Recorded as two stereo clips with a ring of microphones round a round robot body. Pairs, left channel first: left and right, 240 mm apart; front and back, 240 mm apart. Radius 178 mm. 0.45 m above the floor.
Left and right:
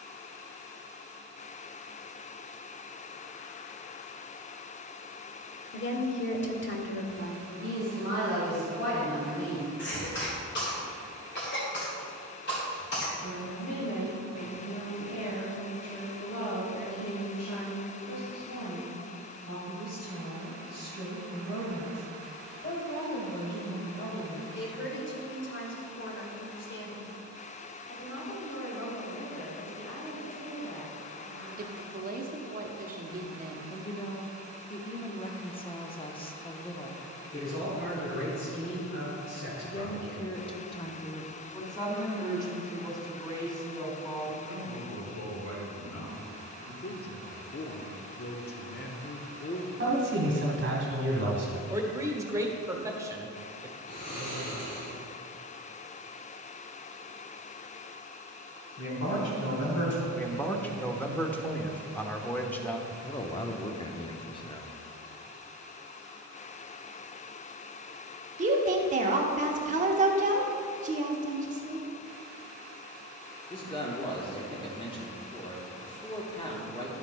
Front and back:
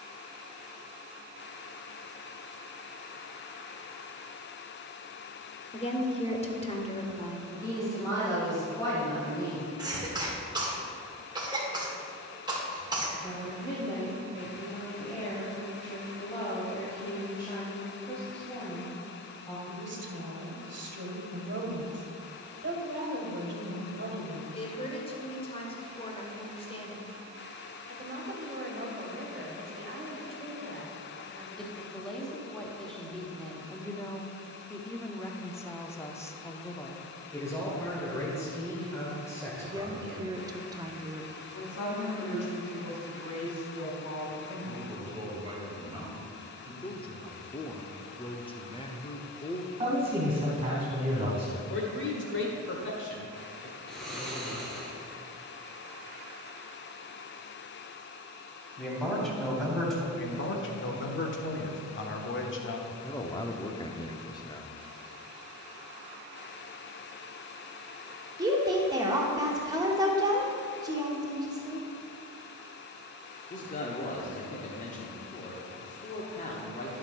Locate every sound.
5.7 s a woman speaking: 60° left, 1.3 m
7.5 s a woman speaking: 75° left, 3.5 m
9.8 s a cough: 110° left, 1.9 m
13.2 s a woman speaking: 70° left, 2.5 m
19.7 s a woman speaking: 145° left, 2 m
24.5 s a woman speaking: 65° left, 2.5 m
27.9 s a woman speaking: 130° left, 2 m
31.6 s a woman speaking: 85° right, 1.1 m
33.7 s a woman speaking: 65° left, 0.8 m
37.3 s a man speaking: 80° left, 2 m
39.6 s a woman speaking: 125° left, 0.8 m
41.5 s a woman speaking: 15° left, 3 m
44.4 s a man speaking: 110° left, 3.5 m
46.8 s a man speaking: 65° left, 0.9 m
49.8 s a man speaking: 115° right, 2 m
51.7 s a man speaking: 15° right, 1.6 m
53.9 s snoring: 90° left, 2.5 m
58.8 s a man speaking: 90° left, 3.5 m
60.1 s a man speaking: 10° left, 1.2 m
62.9 s a man speaking: 50° left, 0.8 m
68.4 s a woman speaking: 115° right, 1.0 m
73.5 s a man speaking: 35° left, 1.3 m